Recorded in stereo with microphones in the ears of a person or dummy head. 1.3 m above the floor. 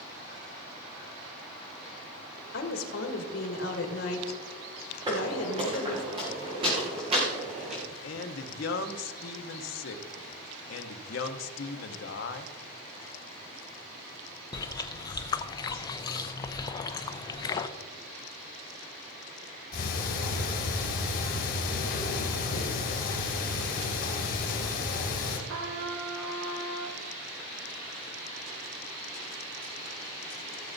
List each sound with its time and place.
2.5 s a woman speaking: 80° left, 1.9 m
5.1 s footsteps: 15° right (ahead or behind), 4.5 m; by 7.8 s 30° right (ahead or behind), 3 m
8.0 s a man speaking: 75° left (ahead or behind), 0.9 m
14.5 s chewing: 35° left (ahead or behind), 0.6 m
19.7 s ticking: 65° left (ahead or behind), 2.5 m
25.5 s a trumpet: 85° right, 2 m